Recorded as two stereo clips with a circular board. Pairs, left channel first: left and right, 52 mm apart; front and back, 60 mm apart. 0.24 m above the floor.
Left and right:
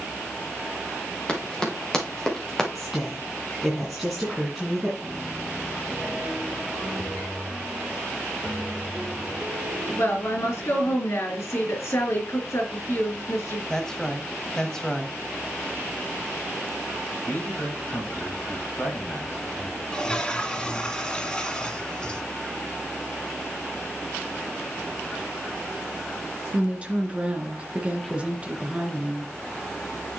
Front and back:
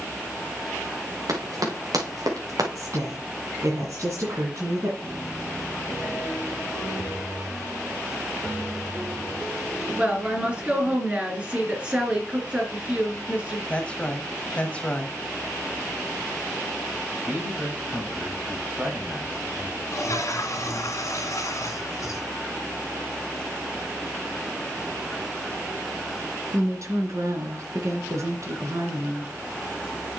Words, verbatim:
Stay. It has just occurred to me that... Well, I must go home now to see that Sally cooks up a few of Mister That's right. That's right. Elizabeth Humphrey is pregnant. When we turned round, the gate was empty behind me.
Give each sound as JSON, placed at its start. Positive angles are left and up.
{"t": 1.3, "sound": "running footsteps", "azimuth_deg": 160, "distance_m": 4.5}
{"t": 2.8, "sound": "a woman speaking", "azimuth_deg": -175, "distance_m": 3.0}
{"t": 5.0, "sound": "a piano", "azimuth_deg": -125, "distance_m": 2.5}
{"t": 10.0, "sound": "a woman speaking", "azimuth_deg": 110, "distance_m": 3.5}
{"t": 13.7, "sound": "a man speaking", "azimuth_deg": 35, "distance_m": 1.3}
{"t": 17.3, "sound": "a man speaking", "azimuth_deg": 120, "distance_m": 5.0}
{"t": 19.9, "sound": "a toilet flushing", "azimuth_deg": 25, "distance_m": 1.9}
{"t": 26.5, "sound": "a woman speaking", "azimuth_deg": -155, "distance_m": 2.5}